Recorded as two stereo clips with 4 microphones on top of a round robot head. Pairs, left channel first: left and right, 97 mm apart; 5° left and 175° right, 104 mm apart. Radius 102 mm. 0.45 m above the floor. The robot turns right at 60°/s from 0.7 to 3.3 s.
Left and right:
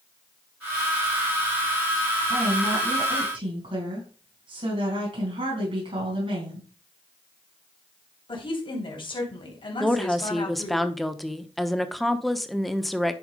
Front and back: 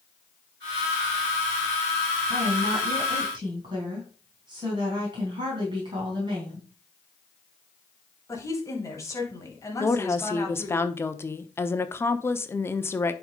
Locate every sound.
2.3 s a woman speaking: 170° left, 3.5 m; by 6.7 s 130° right, 3.5 m
8.3 s a woman speaking: 60° left, 3.5 m
9.8 s a woman speaking: straight ahead, 1.1 m